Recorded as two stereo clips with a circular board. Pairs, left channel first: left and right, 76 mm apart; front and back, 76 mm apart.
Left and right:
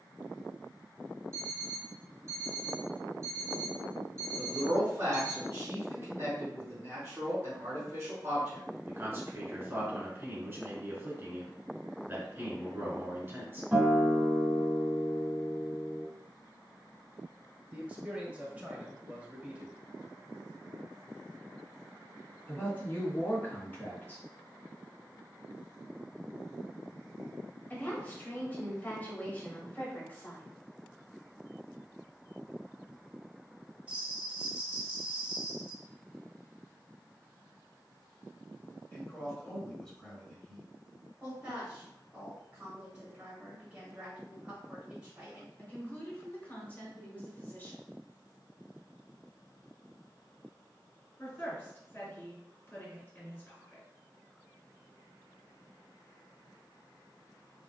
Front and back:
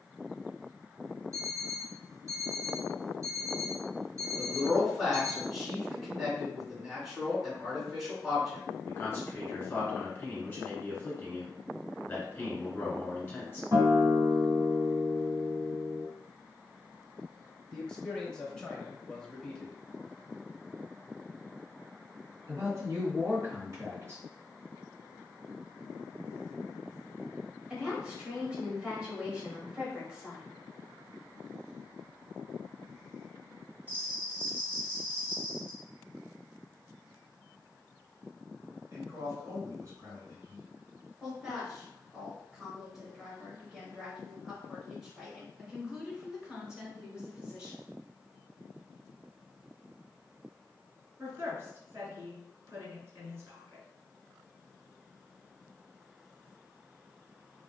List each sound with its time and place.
1.3 s an alarm clock: 140° right, 1.8 m
4.4 s a man speaking: 110° right, 1.6 m
8.9 s a man speaking: 50° right, 1.4 m
13.7 s a guitar: 155° right, 1.9 m
17.7 s a man speaking: 65° right, 0.9 m
22.5 s a man speaking: 145° left, 1.5 m
27.7 s a woman speaking: 120° left, 1.2 m
33.9 s a bell: 145° right, 1.0 m
38.9 s a man speaking: 175° left, 1.7 m
41.2 s a woman speaking: 125° right, 1.2 m
45.6 s a woman speaking: 115° left, 1.3 m
51.2 s a woman speaking: 145° left, 2.0 m